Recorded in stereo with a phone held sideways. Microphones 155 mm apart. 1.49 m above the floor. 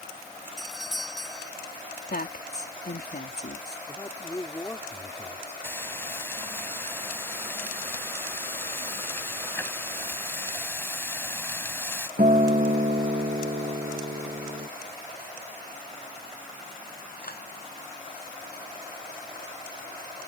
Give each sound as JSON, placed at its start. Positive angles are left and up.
{"t": 0.6, "sound": "a doorbell", "side_deg": 0}
{"t": 2.1, "sound": "a woman speaking", "side_deg": 75}
{"t": 3.9, "sound": "a man speaking", "side_deg": 20}
{"t": 5.6, "sound": "frying", "side_deg": 15}
{"t": 12.2, "sound": "a guitar", "side_deg": -65}
{"t": 17.2, "sound": "a clap", "side_deg": 75}